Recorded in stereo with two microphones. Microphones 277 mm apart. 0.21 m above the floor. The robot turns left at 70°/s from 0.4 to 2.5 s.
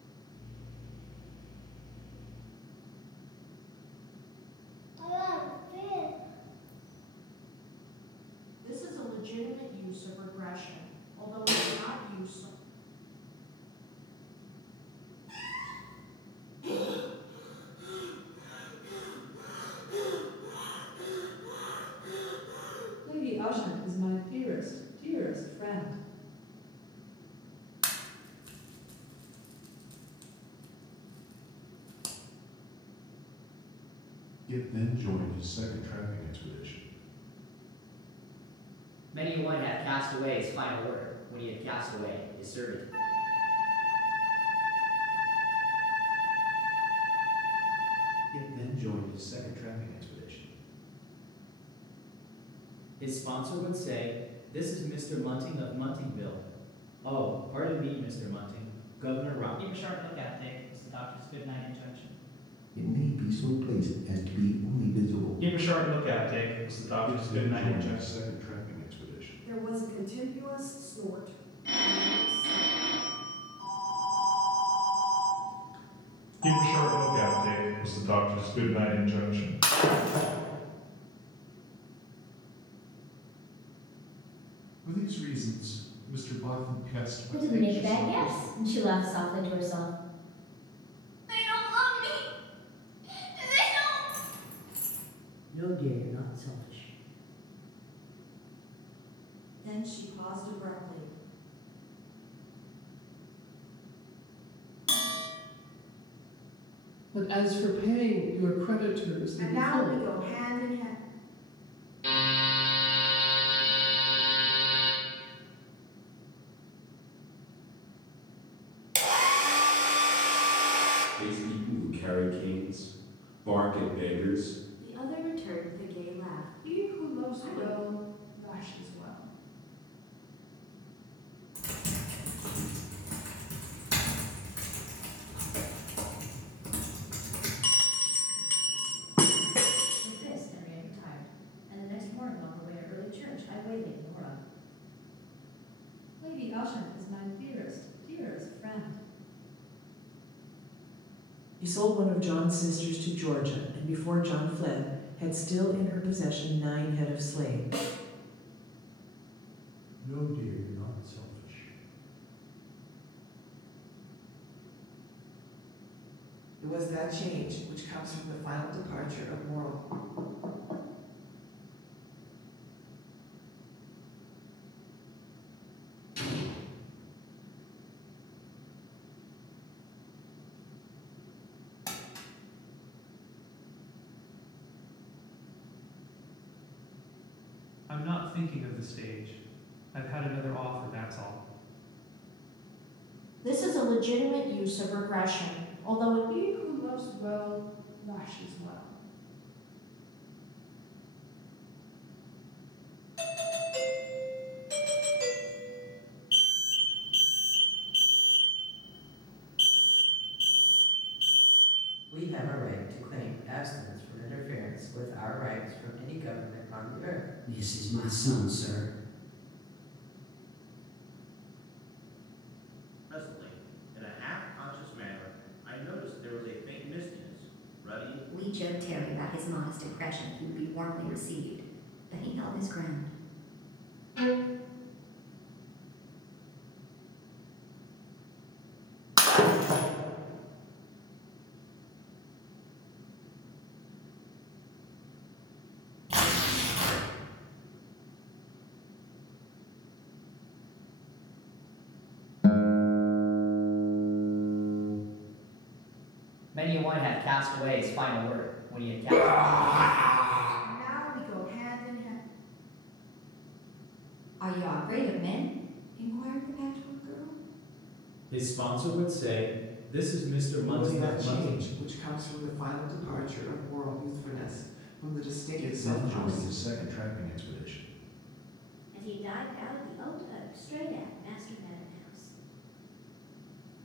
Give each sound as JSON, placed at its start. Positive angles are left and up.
{"t": 5.0, "sound": "a child speaking", "side_deg": -25, "distance_m": 0.6}
{"t": 8.6, "sound": "a woman speaking", "side_deg": -15, "distance_m": 2.0}
{"t": 11.5, "sound": "a snare drum", "side_deg": -25, "distance_m": 1.6}
{"t": 15.3, "sound": "a cat meowing", "side_deg": -25, "distance_m": 0.8}
{"t": 16.6, "sound": "breathing", "side_deg": 35, "distance_m": 0.6}
{"t": 23.1, "sound": "a woman speaking", "side_deg": 25, "distance_m": 1.2}
{"t": 27.8, "sound": "a pop", "side_deg": -15, "distance_m": 0.5}
{"t": 34.5, "sound": "a man speaking", "side_deg": 20, "distance_m": 1.2}
{"t": 39.1, "sound": "a man speaking", "side_deg": -50, "distance_m": 1.8}
{"t": 42.9, "sound": "a flute", "side_deg": -5, "distance_m": 0.6}
{"t": 48.3, "sound": "a man speaking", "side_deg": -40, "distance_m": 1.9}
{"t": 53.0, "sound": "a man speaking", "side_deg": -35, "distance_m": 1.3}
{"t": 59.6, "sound": "a man speaking", "side_deg": 20, "distance_m": 1.1}
{"t": 62.8, "sound": "a man speaking", "side_deg": -20, "distance_m": 1.1}
{"t": 65.4, "sound": "a man speaking", "side_deg": -50, "distance_m": 1.8}
{"t": 67.0, "sound": "a man speaking", "side_deg": 5, "distance_m": 1.6}
{"t": 69.5, "sound": "a woman speaking", "side_deg": 5, "distance_m": 1.7}
{"t": 71.7, "sound": "a phone ringing", "side_deg": 40, "distance_m": 0.7}
{"t": 73.6, "sound": "a phone ringing", "side_deg": -40, "distance_m": 1.5}
{"t": 76.4, "sound": "a man speaking", "side_deg": -25, "distance_m": 1.3}
{"t": 79.6, "sound": "breaking glass", "side_deg": 20, "distance_m": 0.9}
{"t": 84.8, "sound": "a man speaking", "side_deg": 5, "distance_m": 1.7}
{"t": 87.3, "sound": "a woman speaking", "side_deg": -40, "distance_m": 1.8}
{"t": 91.3, "sound": "crying", "side_deg": -10, "distance_m": 1.6}
{"t": 94.1, "sound": "keys jangling", "side_deg": -30, "distance_m": 1.0}
{"t": 95.5, "sound": "a man speaking", "side_deg": 35, "distance_m": 1.5}
{"t": 99.6, "sound": "a woman speaking", "side_deg": -45, "distance_m": 1.9}
{"t": 104.9, "sound": "a bell", "side_deg": 55, "distance_m": 0.9}
{"t": 107.1, "sound": "a woman speaking", "side_deg": 20, "distance_m": 1.0}
{"t": 109.4, "sound": "a woman speaking", "side_deg": -25, "distance_m": 1.5}
{"t": 112.0, "sound": "a buzzer", "side_deg": -25, "distance_m": 1.7}
{"t": 119.0, "sound": "a hair dryer", "side_deg": -30, "distance_m": 0.5}
{"t": 121.2, "sound": "a man speaking", "side_deg": -20, "distance_m": 2.0}
{"t": 124.8, "sound": "a woman speaking", "side_deg": 50, "distance_m": 1.6}
{"t": 126.6, "sound": "a woman speaking", "side_deg": -50, "distance_m": 1.8}
{"t": 131.6, "sound": "typing on a keyboard", "side_deg": -65, "distance_m": 1.8}
{"t": 137.6, "sound": "a bell", "side_deg": 10, "distance_m": 0.6}
{"t": 140.0, "sound": "a woman speaking", "side_deg": -35, "distance_m": 1.6}
{"t": 146.2, "sound": "a woman speaking", "side_deg": 30, "distance_m": 1.1}
{"t": 151.6, "sound": "a woman speaking", "side_deg": -5, "distance_m": 1.3}
{"t": 157.7, "sound": "a snare drum", "side_deg": -35, "distance_m": 1.0}
{"t": 160.0, "sound": "a man speaking", "side_deg": 15, "distance_m": 1.4}
{"t": 166.6, "sound": "a woman speaking", "side_deg": -30, "distance_m": 1.7}
{"t": 169.9, "sound": "knocking", "side_deg": -20, "distance_m": 0.8}
{"t": 176.2, "sound": "an explosion", "side_deg": 30, "distance_m": 0.8}
{"t": 181.9, "sound": "crumpling", "side_deg": 10, "distance_m": 0.9}
{"t": 187.9, "sound": "a man speaking", "side_deg": -5, "distance_m": 1.1}
{"t": 193.4, "sound": "a woman speaking", "side_deg": 15, "distance_m": 1.2}
{"t": 196.3, "sound": "a woman speaking", "side_deg": -55, "distance_m": 1.7}
{"t": 203.2, "sound": "a doorbell", "side_deg": -10, "distance_m": 1.6}
{"t": 206.3, "sound": "an alarm", "side_deg": -35, "distance_m": 1.7}
{"t": 212.1, "sound": "a man speaking", "side_deg": -25, "distance_m": 1.6}
{"t": 217.5, "sound": "a man speaking", "side_deg": 40, "distance_m": 1.5}
{"t": 223.1, "sound": "a man speaking", "side_deg": -55, "distance_m": 1.9}
{"t": 228.3, "sound": "a woman speaking", "side_deg": -45, "distance_m": 1.6}
{"t": 234.2, "sound": "a violin", "side_deg": 55, "distance_m": 0.5}
{"t": 239.2, "sound": "breaking glass", "side_deg": -15, "distance_m": 0.7}
{"t": 246.1, "sound": "tearing paper", "side_deg": -20, "distance_m": 0.8}
{"t": 252.4, "sound": "a guitar", "side_deg": 40, "distance_m": 0.6}
{"t": 256.5, "sound": "a man speaking", "side_deg": -15, "distance_m": 1.0}
{"t": 259.1, "sound": "a scream", "side_deg": -25, "distance_m": 1.5}
{"t": 260.6, "sound": "a woman speaking", "side_deg": 30, "distance_m": 1.5}
{"t": 264.4, "sound": "a woman speaking", "side_deg": 20, "distance_m": 1.4}
{"t": 268.3, "sound": "a man speaking", "side_deg": -50, "distance_m": 1.8}
{"t": 270.7, "sound": "a woman speaking", "side_deg": 20, "distance_m": 1.3}
{"t": 275.6, "sound": "a man speaking", "side_deg": -15, "distance_m": 1.1}
{"t": 278.9, "sound": "a woman speaking", "side_deg": -25, "distance_m": 1.8}